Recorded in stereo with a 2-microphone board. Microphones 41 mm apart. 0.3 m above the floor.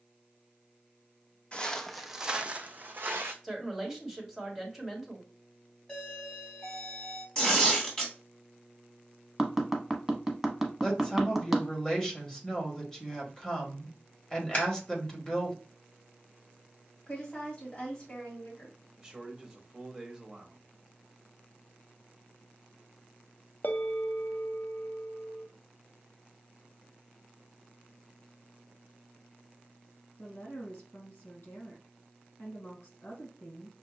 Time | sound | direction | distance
1.5 | footsteps | 25° left (ahead or behind) | 0.6 m
3.4 | a woman speaking | 5° right (ahead or behind) | 1.8 m
5.9 | a doorbell | 20° left (ahead or behind) | 3 m
7.3 | tearing paper | 20° left (ahead or behind) | 3 m
9.4 | tapping | 10° right (ahead or behind) | 0.8 m
10.8 | a woman speaking | 10° left (ahead or behind) | 1.4 m
14.5 | scissors | 30° left (ahead or behind) | 2 m
17.1 | a woman speaking | 20° left (ahead or behind) | 1.9 m
19.0 | a man speaking | 15° right (ahead or behind) | 1.2 m
23.6 | a bell | 50° left (ahead or behind) | 0.6 m
30.2 | a woman speaking | 55° left (ahead or behind) | 3 m